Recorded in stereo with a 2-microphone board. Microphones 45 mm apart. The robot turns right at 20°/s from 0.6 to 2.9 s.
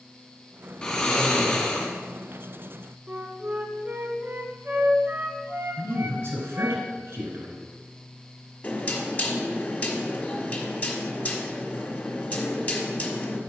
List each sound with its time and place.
0.8 s snoring: 10° left (ahead or behind), 2.5 m; by 1.9 s 25° left (ahead or behind), 2.5 m
3.1 s a flute: 45° right (ahead or behind), 0.9 m
5.8 s a man speaking: 60° right (ahead or behind), 2.5 m
8.6 s knocking: 35° left (ahead or behind), 1.3 m